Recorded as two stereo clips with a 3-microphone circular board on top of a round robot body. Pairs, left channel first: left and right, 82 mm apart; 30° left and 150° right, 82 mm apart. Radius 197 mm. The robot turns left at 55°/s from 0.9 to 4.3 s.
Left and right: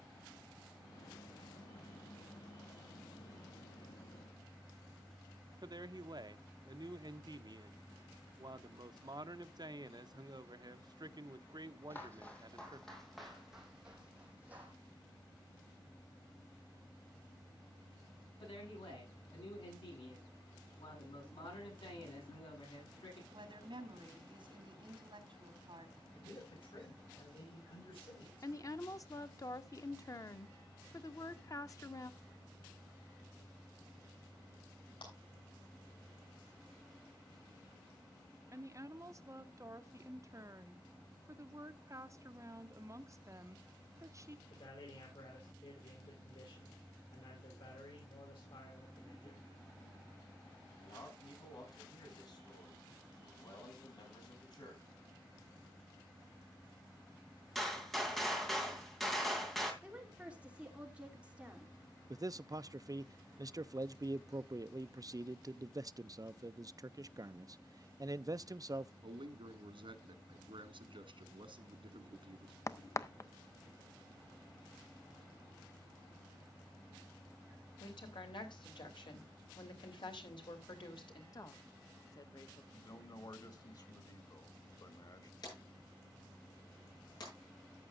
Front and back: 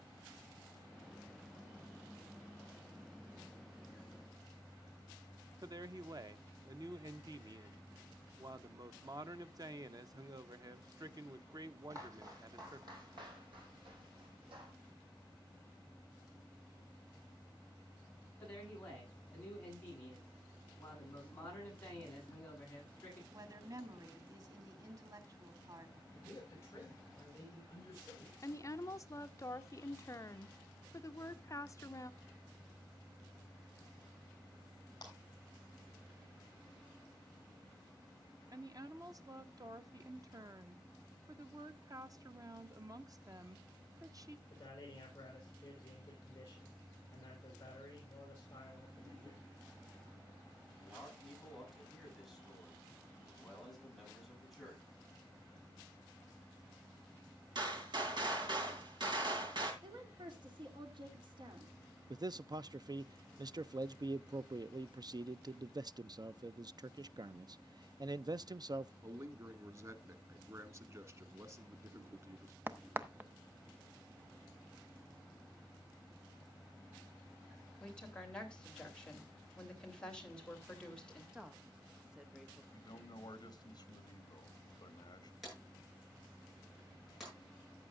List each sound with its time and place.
5.6 s a man speaking: 115° right, 1.0 m
11.9 s footsteps: 155° left, 2.5 m; by 14.7 s 160° right, 3.5 m
18.4 s a man speaking: 100° left, 9.5 m
23.3 s a woman speaking: 110° right, 2.5 m
26.1 s a man speaking: 90° left, 6.5 m
28.4 s a woman speaking: 65° left, 1.2 m
35.0 s a clap: 75° left, 7.5 m
38.5 s a woman speaking: 130° right, 1.3 m
44.5 s a man speaking: 85° left, 5.5 m
50.8 s a man speaking: 120° left, 8 m
57.5 s a gunshot: 175° left, 3 m
59.8 s a woman speaking: 165° right, 3 m
62.1 s a man speaking: 125° right, 0.6 m
69.0 s a man speaking: 100° right, 2.0 m
72.7 s a crack: 145° left, 0.9 m
77.8 s a woman speaking: 110° left, 3.5 m
81.3 s a woman speaking: 130° left, 1.8 m
82.7 s a man speaking: 60° left, 2 m
85.4 s a drawer: 120° left, 8.5 m